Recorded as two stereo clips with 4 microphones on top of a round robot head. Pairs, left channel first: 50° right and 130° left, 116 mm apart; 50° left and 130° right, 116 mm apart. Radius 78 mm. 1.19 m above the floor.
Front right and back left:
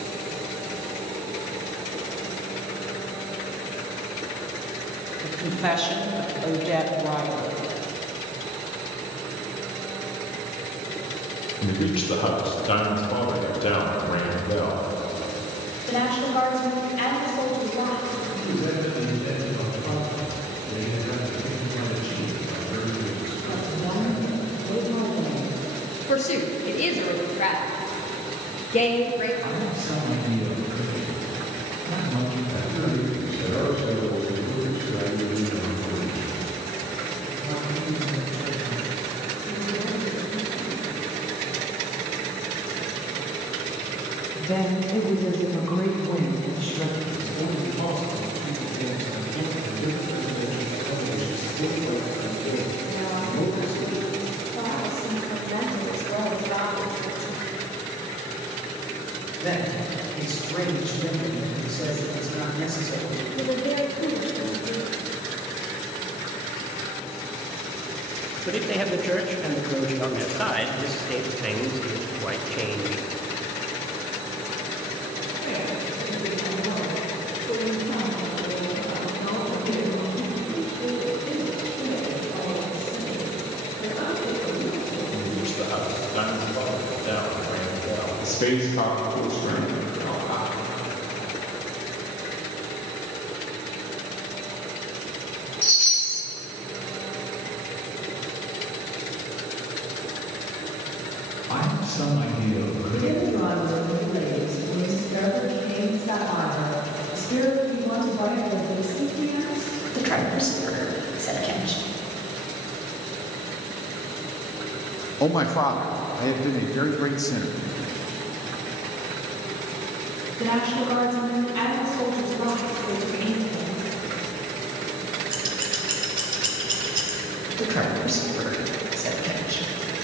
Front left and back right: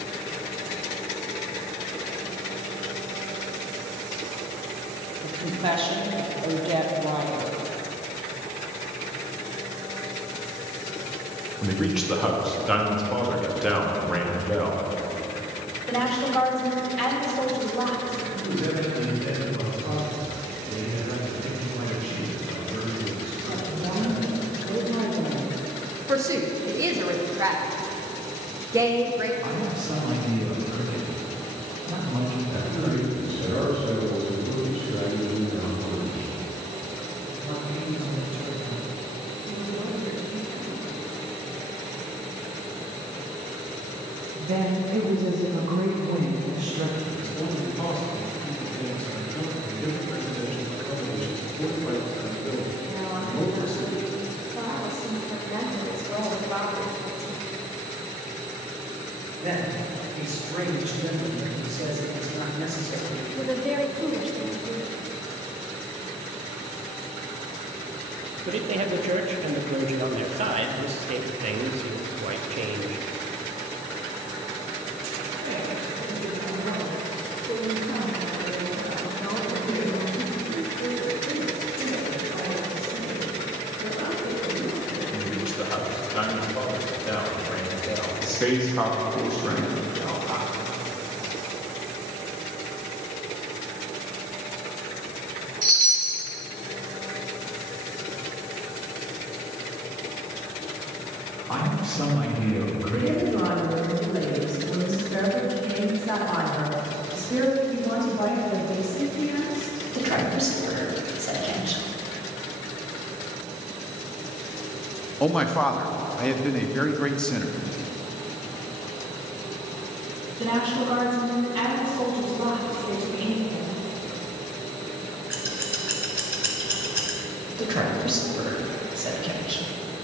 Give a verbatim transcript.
Confession of Odette Robert. When they reached the house, Diamond's father got down and rang the bell. The National Guardsmen and the soldiers laughed. He was evidently dead of a problem. They had had to think about a chief by thirty years. Captain Diamond, pursuit. It is a really trap. Gay, great. I have some idea of cooking. Not much better. There are several improvements that I will need on the Then it was as if a great wind had struck me. It's only possible to keep things on different presidential televisions take like that day. Now I hope this week, Bob seemed prevented as well as Robert's version. Then, he springs Jimmy and says that it's not necessary. It was very foolish to do. But if they have the church and the clergy on their side, this state of things is quite changed. Diamond's father got down and rang the bell. The space cop full strength. How hot. I have some idea of creating. Jimmy Rodler and the ladies were Miss Beverly Kane Sapphire. The spirit you want to write the basic units? The Triverse Order, said Kent. Oh, my father, I have been a very great sinner. The National Guardsmen and the soldiers rise, they took aim at him. The Triverse Order, said Kent.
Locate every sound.
5.2 s a woman speaking: 150° right, 0.9 m
11.6 s a man speaking: 45° right, 0.7 m
15.9 s a woman speaking: 35° right, 1.5 m
18.4 s a man speaking: 100° right, 1.2 m
23.4 s a woman speaking: 90° right, 1.4 m
26.1 s a woman speaking: 65° right, 0.7 m
29.4 s a man speaking: straight behind, 1.3 m
32.5 s a man speaking: 115° right, 1.7 m
37.3 s a woman speaking: 170° right, 1.5 m
39.5 s a woman speaking: 105° right, 1.2 m
44.4 s a woman speaking: 130° right, 0.6 m
47.1 s a man speaking: 25° right, 1.3 m
52.9 s a woman speaking: 65° right, 1.8 m
59.4 s a man speaking: 135° right, 1.8 m
63.4 s a woman speaking: 40° right, 0.7 m
68.5 s a man speaking: 140° right, 0.5 m
75.3 s a woman speaking: 95° right, 1.1 m
79.0 s a woman speaking: 25° right, 0.5 m
80.5 s a woman speaking: 125° right, 1.1 m
85.1 s a man speaking: 45° right, 1.3 m
88.2 s a man speaking: 45° right, 0.6 m
90.0 s a man speaking: 65° right, 1.5 m
95.6 s a chime: 125° right, 1.4 m
101.5 s a man speaking: 40° right, 1.1 m
102.9 s a woman speaking: 60° right, 1.8 m
107.6 s a woman speaking: 10° right, 1.3 m
109.9 s a woman speaking: 130° right, 1.4 m
115.2 s a man speaking: 25° right, 0.5 m
120.4 s a woman speaking: 175° right, 1.8 m
125.3 s scissors: 165° left, 0.9 m
127.6 s a woman speaking: 170° right, 1.3 m